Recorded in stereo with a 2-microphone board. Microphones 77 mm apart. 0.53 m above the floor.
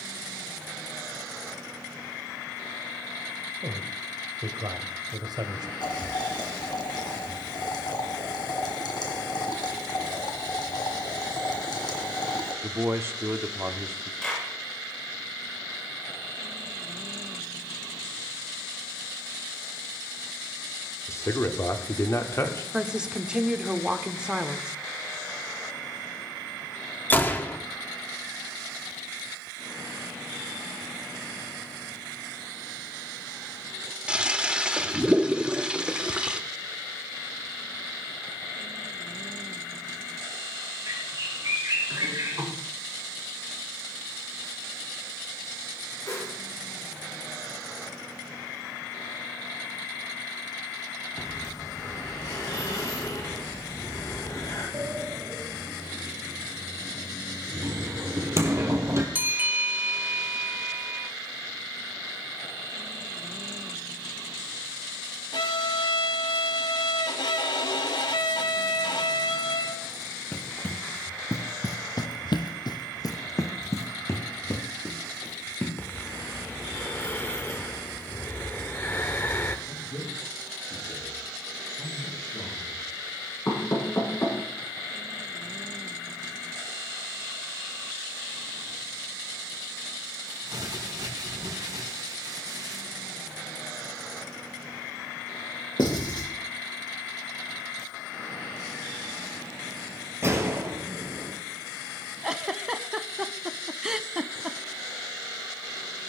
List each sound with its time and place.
3.6 s a man speaking: 65° right (ahead or behind), 2.0 m
5.8 s boiling: 65° left (ahead or behind), 2.5 m
12.6 s a man speaking: 30° right (ahead or behind), 1.1 m
14.2 s a clap: 10° left (ahead or behind), 6.5 m
21.1 s a man speaking: 35° left (ahead or behind), 1.3 m
22.7 s a woman speaking: 10° right (ahead or behind), 1.3 m
27.1 s a gunshot: 25° left (ahead or behind), 1.3 m
34.1 s a toilet flushing: 10° right (ahead or behind), 0.7 m
40.9 s a bird: 50° right (ahead or behind), 5.5 m
46.0 s a whoosh: 45° left (ahead or behind), 6 m
51.2 s breathing: 45° left (ahead or behind), 4 m
54.7 s a sliding door: 35° right (ahead or behind), 2.5 m
59.1 s a bell: 25° right (ahead or behind), 0.7 m
65.3 s a violin: 75° left (ahead or behind), 0.9 m
70.3 s running footsteps: 20° left (ahead or behind), 2.5 m; by 75.7 s 25° left (ahead or behind), 4 m
75.8 s breathing: 25° left (ahead or behind), 1.0 m
79.7 s a man speaking: 50° left (ahead or behind), 8 m
83.5 s knocking: 40° left (ahead or behind), 5 m
90.3 s crumpling: 55° right (ahead or behind), 4.5 m
95.8 s writing: 70° left (ahead or behind), 5.5 m
100.2 s a gunshot: 30° right (ahead or behind), 3 m
102.2 s a giggle: 10° right (ahead or behind), 0.6 m